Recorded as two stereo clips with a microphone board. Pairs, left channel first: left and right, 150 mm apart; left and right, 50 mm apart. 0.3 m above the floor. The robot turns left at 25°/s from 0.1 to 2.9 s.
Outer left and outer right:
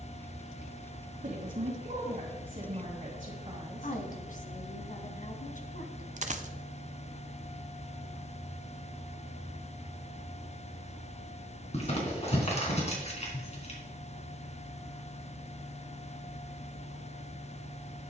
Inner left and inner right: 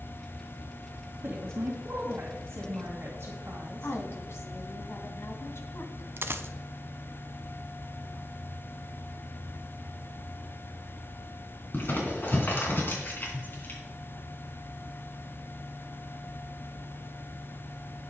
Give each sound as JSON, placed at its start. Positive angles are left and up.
{"t": 1.2, "sound": "a woman speaking", "azimuth_deg": -85, "distance_m": 2.5}
{"t": 3.8, "sound": "a woman speaking", "side_deg": 60, "distance_m": 1.9}
{"t": 6.2, "sound": "a dropped coin", "side_deg": -55, "distance_m": 0.7}
{"t": 11.7, "sound": "crumpling", "side_deg": 45, "distance_m": 2.5}